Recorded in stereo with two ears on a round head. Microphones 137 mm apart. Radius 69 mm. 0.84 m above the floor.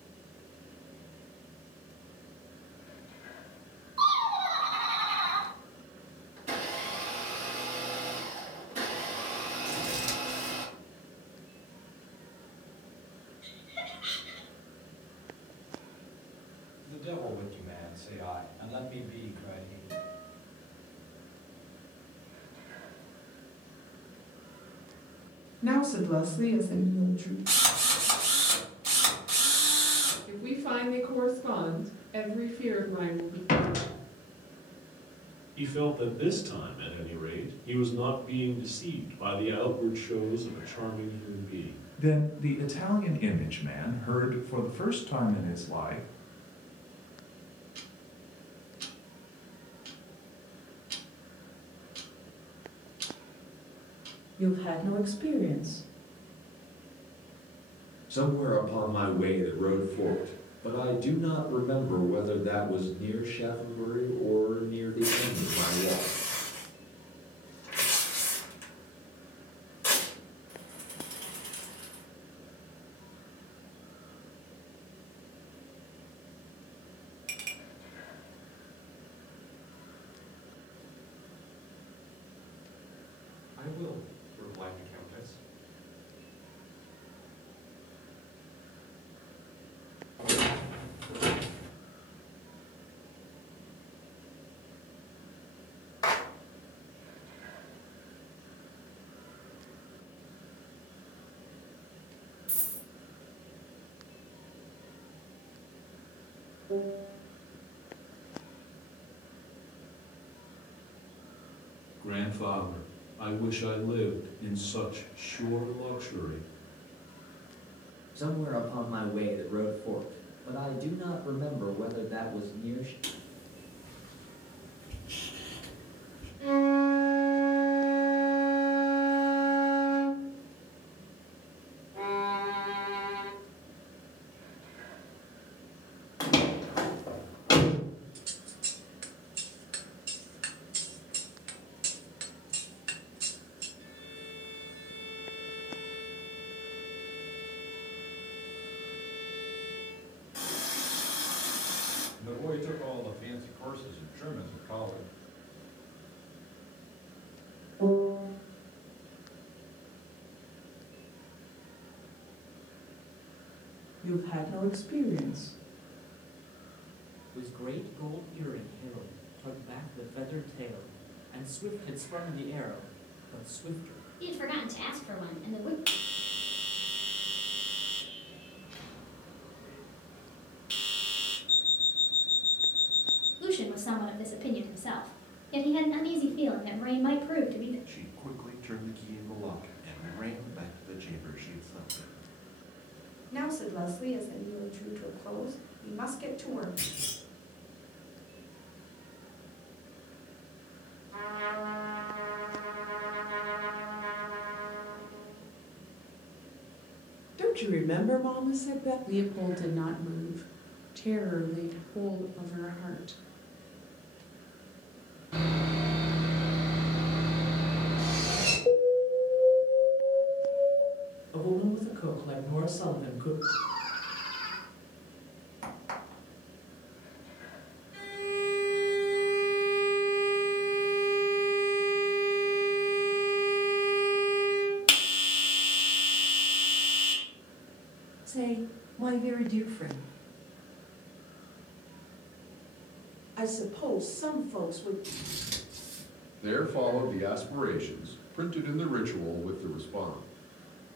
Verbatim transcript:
The devil with you, man, say I, and let me be, cried he. Now, said Leslie, as they kneeled true, if we find they correspond, every fear of mine will be gone. He felt that this time, at any rate, he was not being deceived by the outward shows of a charming human being. Then the Italian image man heard for the first time in his life You've had no experience. Somewhere upon my way the road forked, but I do not remember whether that was near Shaphambury or near the end of my walk. I will, replied the Countess. Grandfather, I wish I lived in such sure luxury. Somewhere upon my way the road forked, but I do not remember whether that was near... The boy took all the fancy courses in Germans at college. You've had no experience. Whose great gold earring herald tugged back the feathered tail, and Swift had sprung the arrow, but swifter. He had forgotten to ask for one, and the whip... Lucian was somewhat of this opinion himself, yet he had an uneasy feeling that Moraine might prove to be the... She quickly turned the key in the lock and ran back to the chamber she had slept in. Now, said Leslie, as the meal drew to a close, we must get to work. Don't you remember, Mama, said Beth? Leopold did not move. Terror laid hold of her heart. A woman with a cook like Nora Sullivan could... Say, my very dear friend, I suppose some folks would... There followed the aspirations, printed in the ritual with the response.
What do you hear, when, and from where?
4.0 s laughter: 30° right (ahead or behind), 0.8 m; by 5.5 s 50° right (ahead or behind), 1.1 m
6.4 s a blender: 45° right (ahead or behind), 1.2 m
9.7 s scissors: 55° right (ahead or behind), 1.0 m
13.4 s laughter: 5° right (ahead or behind), 1.8 m
16.8 s a man speaking: 55° right (ahead or behind), 1.7 m
19.9 s a guitar: 50° right (ahead or behind), 1.3 m
25.6 s a woman speaking: 15° left (ahead or behind), 0.9 m
27.5 s a drill: 65° right (ahead or behind), 1.5 m
30.3 s a woman speaking: 45° right (ahead or behind), 0.6 m
33.5 s a door slam: 55° left (ahead or behind), 0.6 m
35.6 s a man speaking: 60° right (ahead or behind), 1.7 m
42.0 s a man speaking: 50° left (ahead or behind), 0.5 m
47.8 s ticking: 70° right (ahead or behind), 0.7 m
54.4 s a woman speaking: 35° right (ahead or behind), 1.9 m
58.1 s a man speaking: 55° left (ahead or behind), 0.8 m
65.0 s tearing paper: 15° left (ahead or behind), 0.8 m
70.5 s a bird: 30° right (ahead or behind), 1.4 m
77.3 s a clink: 55° right (ahead or behind), 0.7 m
83.6 s a man speaking: 25° right (ahead or behind), 0.8 m
90.2 s a rattle: 35° right (ahead or behind), 0.8 m
96.0 s a clap: 25° left (ahead or behind), 0.6 m
102.5 s a dropped coin: 40° right (ahead or behind), 1.3 m
106.7 s a piano: 80° right, 0.6 m
112.0 s a man speaking: 30° left (ahead or behind), 0.8 m
118.2 s a man speaking: 15° right (ahead or behind), 1.1 m
123.0 s writing: 65° right (ahead or behind), 1.5 m
126.4 s a flute: 50° right (ahead or behind), 1.3 m
131.9 s a violin: 40° right (ahead or behind), 1.4 m
136.2 s a door slam: 25° left (ahead or behind), 0.7 m
138.2 s scissors: 75° right (ahead or behind), 0.5 m
143.8 s a violin: 45° right (ahead or behind), 1.7 m
150.3 s a running tap: 75° left (ahead or behind), 1.1 m
152.2 s a man speaking: 5° left (ahead or behind), 1.0 m
157.8 s a piano: 50° right (ahead or behind), 1.5 m
164.0 s a woman speaking: 20° left (ahead or behind), 0.8 m
167.3 s a man speaking: 35° right (ahead or behind), 0.7 m
174.2 s a woman speaking: 50° left (ahead or behind), 1.1 m
175.9 s a bell: 10° left (ahead or behind), 0.5 m
181.5 s an alarm clock: 15° left (ahead or behind), 0.7 m
183.4 s a woman speaking: 35° left (ahead or behind), 0.7 m
187.9 s a man speaking: 15° right (ahead or behind), 0.6 m
191.9 s cutlery clinking: 85° right, 1.1 m
193.3 s a woman speaking: centre (ahead or behind), 1.3 m
196.8 s a clunk: 35° left (ahead or behind), 1.0 m
201.1 s a trumpet: 35° right (ahead or behind), 1.4 m
207.4 s a woman speaking: 45° left (ahead or behind), 0.6 m
209.1 s a woman speaking: centre (ahead or behind), 0.6 m
215.3 s sawing: 25° right (ahead or behind), 1.9 m
218.7 s an alarm: 15° left (ahead or behind), 0.8 m
221.3 s a woman speaking: 60° left (ahead or behind), 0.8 m
223.4 s laughter: 35° left (ahead or behind), 0.7 m
225.6 s a crack: 55° right (ahead or behind), 1.1 m
227.9 s a violin: 20° right (ahead or behind), 2.0 m
234.9 s a bell: 35° left (ahead or behind), 0.6 m
238.3 s a woman speaking: 25° right (ahead or behind), 1.1 m
243.4 s a woman speaking: 60° right (ahead or behind), 1.3 m
245.0 s scissors: 50° right (ahead or behind), 1.1 m
246.4 s a man speaking: 50° right (ahead or behind), 0.9 m